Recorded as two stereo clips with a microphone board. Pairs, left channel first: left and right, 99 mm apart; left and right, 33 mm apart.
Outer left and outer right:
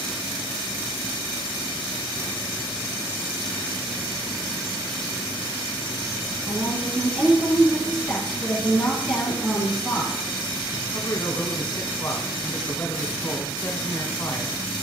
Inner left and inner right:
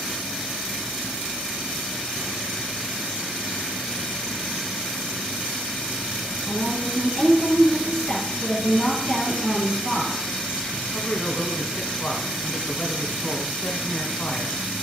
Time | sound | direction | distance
6.5 | a woman speaking | centre (ahead or behind) | 3 m
10.9 | a man speaking | 30° left (ahead or behind) | 2.5 m